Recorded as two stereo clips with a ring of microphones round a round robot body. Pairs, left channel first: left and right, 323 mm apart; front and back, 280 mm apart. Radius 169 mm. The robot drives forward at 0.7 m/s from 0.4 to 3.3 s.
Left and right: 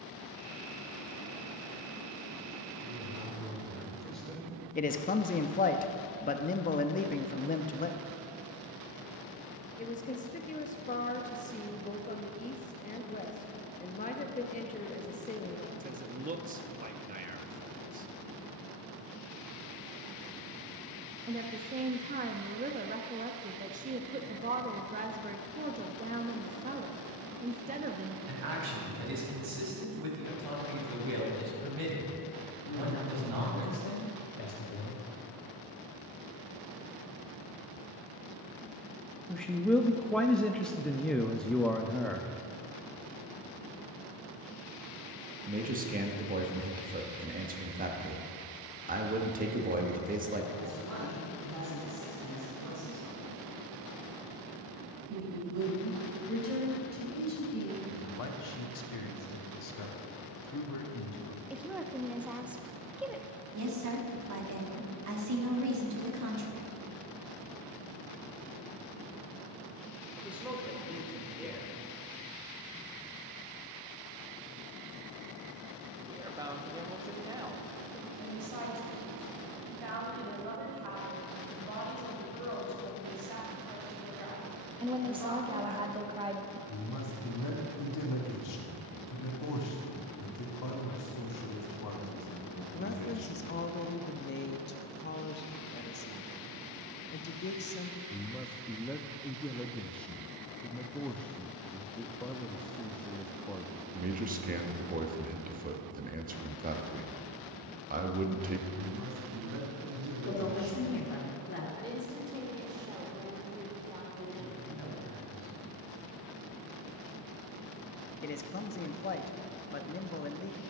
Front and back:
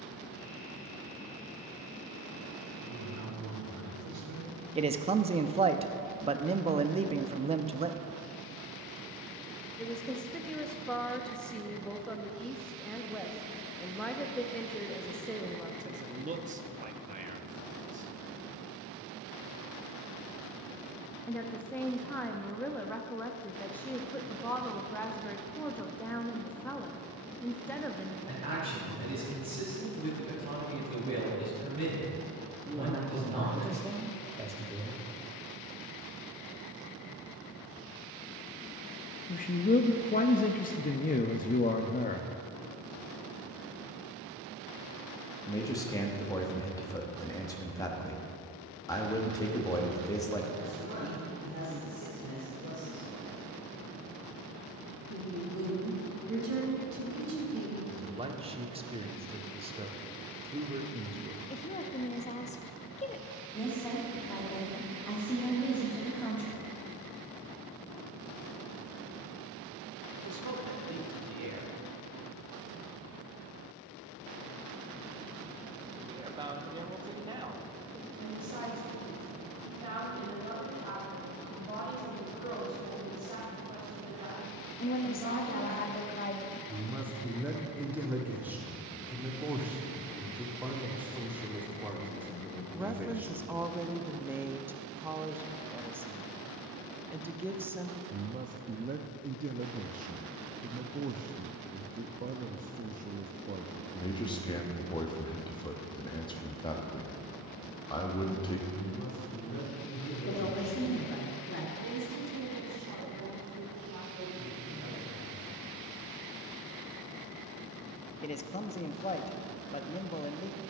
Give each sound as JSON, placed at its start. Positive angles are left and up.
{"t": 2.8, "sound": "a man speaking", "azimuth_deg": 180, "distance_m": 2.5}
{"t": 4.8, "sound": "a man speaking", "azimuth_deg": 130, "distance_m": 0.6}
{"t": 9.8, "sound": "a woman speaking", "azimuth_deg": 85, "distance_m": 1.0}
{"t": 15.8, "sound": "a man speaking", "azimuth_deg": -140, "distance_m": 0.7}
{"t": 21.3, "sound": "a woman speaking", "azimuth_deg": -75, "distance_m": 0.7}
{"t": 28.3, "sound": "a man speaking", "azimuth_deg": -105, "distance_m": 4.0}
{"t": 32.6, "sound": "a man speaking", "azimuth_deg": 100, "distance_m": 1.1}
{"t": 39.3, "sound": "a man speaking", "azimuth_deg": 5, "distance_m": 0.5}
{"t": 45.5, "sound": "a man speaking", "azimuth_deg": -65, "distance_m": 1.2}
{"t": 50.6, "sound": "a man speaking", "azimuth_deg": -115, "distance_m": 1.9}
{"t": 55.1, "sound": "a woman speaking", "azimuth_deg": -150, "distance_m": 3.5}
{"t": 57.9, "sound": "a man speaking", "azimuth_deg": 110, "distance_m": 1.3}
{"t": 61.5, "sound": "a woman speaking", "azimuth_deg": -10, "distance_m": 0.6}
{"t": 63.5, "sound": "a woman speaking", "azimuth_deg": -85, "distance_m": 1.6}
{"t": 70.2, "sound": "a man speaking", "azimuth_deg": -175, "distance_m": 1.9}
{"t": 76.0, "sound": "a man speaking", "azimuth_deg": -145, "distance_m": 0.8}
{"t": 78.2, "sound": "a woman speaking", "azimuth_deg": -105, "distance_m": 3.5}
{"t": 84.8, "sound": "a woman speaking", "azimuth_deg": -25, "distance_m": 0.8}
{"t": 86.7, "sound": "a man speaking", "azimuth_deg": 95, "distance_m": 1.6}
{"t": 92.7, "sound": "a woman speaking", "azimuth_deg": 105, "distance_m": 0.8}
{"t": 98.1, "sound": "a man speaking", "azimuth_deg": 175, "distance_m": 0.5}
{"t": 103.9, "sound": "a man speaking", "azimuth_deg": -55, "distance_m": 0.9}
{"t": 108.7, "sound": "a man speaking", "azimuth_deg": -65, "distance_m": 1.9}
{"t": 110.2, "sound": "a woman speaking", "azimuth_deg": 35, "distance_m": 2.0}
{"t": 111.7, "sound": "a woman speaking", "azimuth_deg": -165, "distance_m": 2.5}
{"t": 114.2, "sound": "a man speaking", "azimuth_deg": -105, "distance_m": 4.5}
{"t": 118.2, "sound": "a man speaking", "azimuth_deg": 55, "distance_m": 0.7}